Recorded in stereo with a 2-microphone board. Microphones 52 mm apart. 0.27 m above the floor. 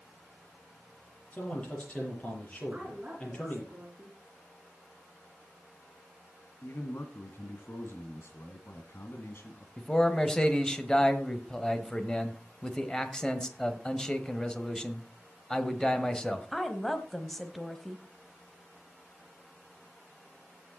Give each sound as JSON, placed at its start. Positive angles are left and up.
{"t": 1.3, "sound": "a man speaking", "side_deg": 30, "distance_m": 6.5}
{"t": 2.7, "sound": "a woman speaking", "side_deg": -30, "distance_m": 4.0}
{"t": 6.6, "sound": "a man speaking", "side_deg": 50, "distance_m": 2.0}
{"t": 9.8, "sound": "a man speaking", "side_deg": 15, "distance_m": 1.4}
{"t": 16.5, "sound": "a woman speaking", "side_deg": 10, "distance_m": 1.1}